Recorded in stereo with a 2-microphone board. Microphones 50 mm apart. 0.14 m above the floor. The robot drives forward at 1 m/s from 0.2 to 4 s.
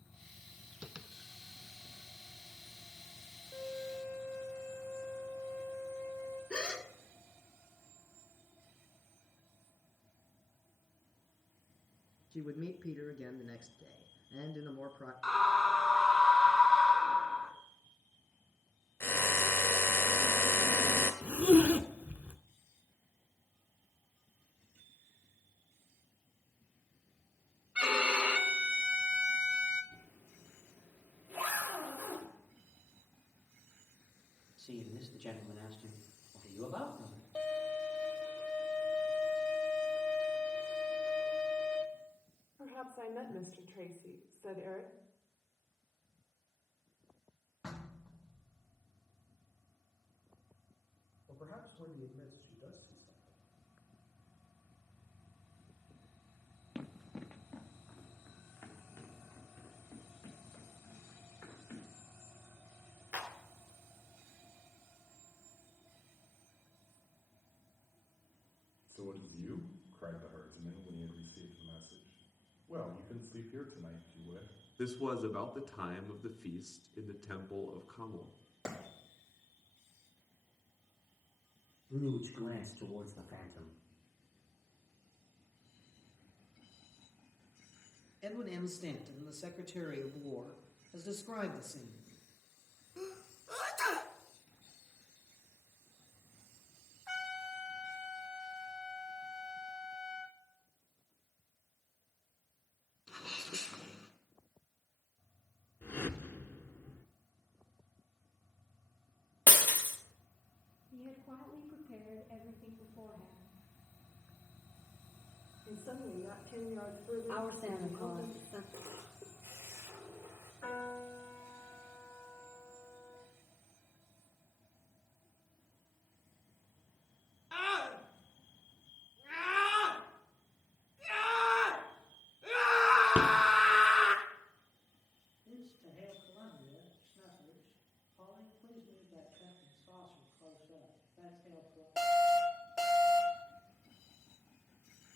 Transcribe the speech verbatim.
She would meet Peter again the next day, and in a more pro... Seeing this, the gentleman asked him, "What are you about, brother?" "Perhaps I met Mister Tracy," said Eric. Well, perhaps Wendy admits she does see something. "So it is you?" cried the herdsman when he had received the message. "Well, you can sleep here tonight if you wish." This was about the time of the feast in the temple of Kamo. Ruge glanced towards the phantom. Edwin M. Stanton, the Secretary of War, has described the scene. Quietly prepared everything beforehand. And suddenly, not ten yards further, our Santa Claus. This to Hail Columbia, Snuffers. Polly, please move that cup and saucer close up. That's helpful.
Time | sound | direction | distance
0.8 | tapping | 20° right (ahead or behind) | 0.5 m
3.5 | a violin | 85° left | 3.5 m
6.5 | a gasp | 25° left (ahead or behind) | 1.1 m
12.3 | a man speaking | 20° left (ahead or behind) | 1.2 m
15.2 | a scream | 10° left (ahead or behind) | 1.2 m
19.0 | a drill | 55° left (ahead or behind) | 1.1 m
21.2 | a zipper | 35° right (ahead or behind) | 0.5 m
27.8 | a violin | 25° right (ahead or behind) | 1.0 m
29.9 | a zipper | 35° right (ahead or behind) | 2 m
34.6 | a man speaking | 15° left (ahead or behind) | 5 m
37.4 | a violin | 25° left (ahead or behind) | 1.6 m
42.6 | a woman speaking | 50° right (ahead or behind) | 3 m
47.6 | knocking | 10° left (ahead or behind) | 3.5 m
51.3 | a man speaking | 70° left (ahead or behind) | 4.5 m
56.8 | running footsteps | 15° right (ahead or behind) | 0.7 m
63.1 | a clap | 35° right (ahead or behind) | 1.7 m
68.9 | a man speaking | 35° right (ahead or behind) | 2.5 m
74.8 | a man speaking | centre (ahead or behind) | 1.4 m
78.7 | a clap | 10° right (ahead or behind) | 5 m
81.9 | a man speaking | 70° left (ahead or behind) | 4.5 m
88.2 | a man speaking | 10° right (ahead or behind) | 2.5 m
93.0 | a sneeze | centre (ahead or behind) | 1.1 m
97.1 | a trumpet | 5° left (ahead or behind) | 3 m
103.1 | a sneeze | 15° left (ahead or behind) | 1.2 m
105.8 | a whoosh | 45° left (ahead or behind) | 0.6 m
109.5 | breaking glass | 40° left (ahead or behind) | 1.6 m
110.9 | a woman speaking | 25° right (ahead or behind) | 3 m
115.7 | a woman speaking | 50° left (ahead or behind) | 3.5 m
117.3 | a woman speaking | 35° right (ahead or behind) | 3 m
118.7 | a camera shutter | 55° right (ahead or behind) | 1.6 m
120.6 | a piano | 60° left (ahead or behind) | 3.5 m
127.5 | a scream | 15° left (ahead or behind) | 1.4 m
133.2 | a rattle | 30° right (ahead or behind) | 1.0 m
135.4 | a man speaking | 5° right (ahead or behind) | 7 m
142.0 | an alarm | centre (ahead or behind) | 4.5 m